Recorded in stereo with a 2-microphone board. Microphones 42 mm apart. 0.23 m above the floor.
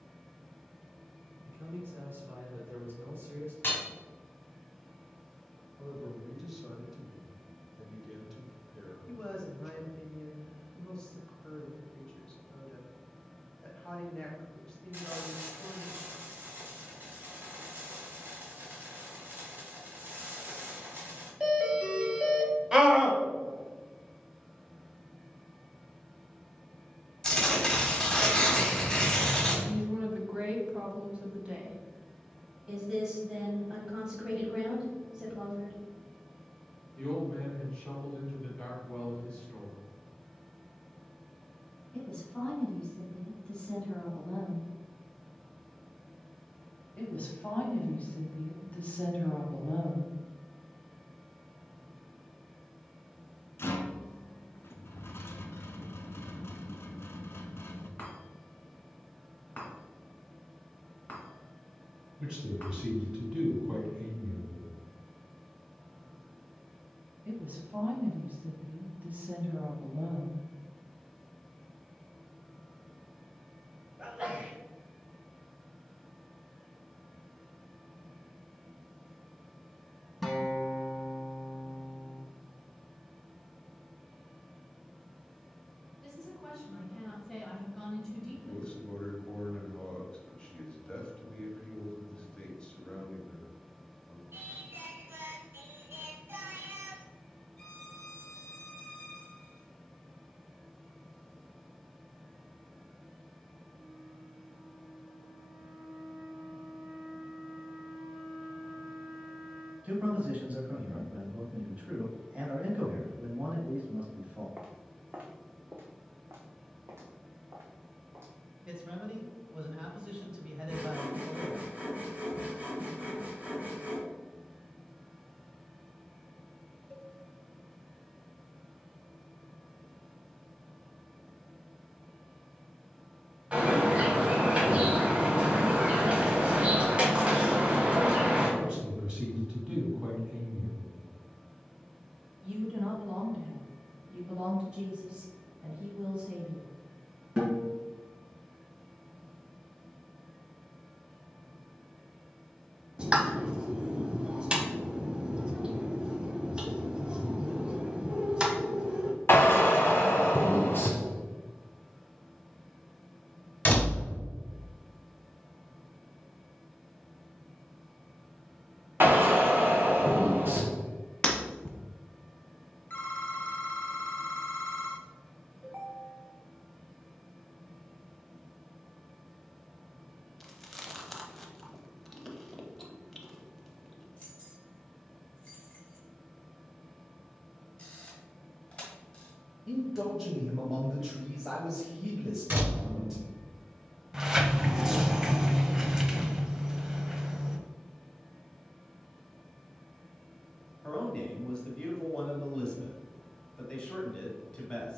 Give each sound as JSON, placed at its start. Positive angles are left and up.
{"t": 1.4, "sound": "a man speaking", "side_deg": -60, "distance_m": 1.9}
{"t": 3.6, "sound": "hammering", "side_deg": 45, "distance_m": 1.2}
{"t": 5.8, "sound": "a man speaking", "side_deg": -5, "distance_m": 1.0}
{"t": 9.1, "sound": "a woman speaking", "side_deg": 15, "distance_m": 1.0}
{"t": 14.9, "sound": "frying", "side_deg": -45, "distance_m": 2.0}
{"t": 21.4, "sound": "a doorbell", "side_deg": -20, "distance_m": 1.4}
{"t": 22.7, "sound": "a scream", "side_deg": -20, "distance_m": 0.9}
{"t": 27.2, "sound": "tearing paper", "side_deg": 15, "distance_m": 1.2}
{"t": 29.6, "sound": "a woman speaking", "side_deg": -25, "distance_m": 1.0}
{"t": 32.7, "sound": "a woman speaking", "side_deg": -15, "distance_m": 1.3}
{"t": 37.0, "sound": "a man speaking", "side_deg": 20, "distance_m": 2.0}
{"t": 41.9, "sound": "a woman speaking", "side_deg": 20, "distance_m": 1.9}
{"t": 47.0, "sound": "a woman speaking", "side_deg": 35, "distance_m": 1.1}
{"t": 53.6, "sound": "a rattle", "side_deg": 65, "distance_m": 0.5}
{"t": 58.0, "sound": "a chime", "side_deg": 35, "distance_m": 2.0}
{"t": 62.2, "sound": "a man speaking", "side_deg": -20, "distance_m": 1.6}
{"t": 67.2, "sound": "a woman speaking", "side_deg": -40, "distance_m": 1.3}
{"t": 74.0, "sound": "a sneeze", "side_deg": -25, "distance_m": 1.0}
{"t": 80.2, "sound": "a guitar", "side_deg": -5, "distance_m": 0.8}
{"t": 86.0, "sound": "a woman speaking", "side_deg": 5, "distance_m": 1.0}
{"t": 88.3, "sound": "a man speaking", "side_deg": 20, "distance_m": 0.9}
{"t": 94.3, "sound": "singing", "side_deg": -65, "distance_m": 1.1}
{"t": 97.6, "sound": "a violin", "side_deg": 20, "distance_m": 0.8}
{"t": 103.7, "sound": "a flute", "side_deg": -45, "distance_m": 1.3}
{"t": 109.8, "sound": "a man speaking", "side_deg": -30, "distance_m": 1.3}
{"t": 114.6, "sound": "footsteps", "side_deg": -20, "distance_m": 1.1}
{"t": 118.7, "sound": "a man speaking", "side_deg": -20, "distance_m": 1.1}
{"t": 120.7, "sound": "sawing", "side_deg": -35, "distance_m": 1.4}
{"t": 126.9, "sound": "a cowbell", "side_deg": 30, "distance_m": 0.6}
{"t": 133.5, "sound": "a bird", "side_deg": -30, "distance_m": 1.1}
{"t": 138.6, "sound": "a man speaking", "side_deg": -20, "distance_m": 1.7}
{"t": 142.4, "sound": "a woman speaking", "side_deg": -20, "distance_m": 1.6}
{"t": 147.4, "sound": "a guitar", "side_deg": -15, "distance_m": 1.8}
{"t": 153.0, "sound": "a pop", "side_deg": -20, "distance_m": 0.7}
{"t": 159.3, "sound": "a drill", "side_deg": 60, "distance_m": 1.2}
{"t": 163.7, "sound": "a door slam", "side_deg": 40, "distance_m": 1.2}
{"t": 169.0, "sound": "a drill", "side_deg": -50, "distance_m": 1.2}
{"t": 171.2, "sound": "breaking glass", "side_deg": 20, "distance_m": 0.8}
{"t": 172.9, "sound": "a phone ringing", "side_deg": 40, "distance_m": 0.9}
{"t": 175.6, "sound": "a ringtone", "side_deg": -35, "distance_m": 1.2}
{"t": 180.4, "sound": "chewing", "side_deg": 5, "distance_m": 0.7}
{"t": 184.2, "sound": "keys jangling", "side_deg": 25, "distance_m": 2.0}
{"t": 187.8, "sound": "a camera shutter", "side_deg": 25, "distance_m": 1.7}
{"t": 189.7, "sound": "a man speaking", "side_deg": -5, "distance_m": 1.2}
{"t": 192.5, "sound": "a door slam", "side_deg": -45, "distance_m": 1.9}
{"t": 194.1, "sound": "a sliding door", "side_deg": -15, "distance_m": 0.6}
{"t": 200.8, "sound": "a man speaking", "side_deg": 15, "distance_m": 1.6}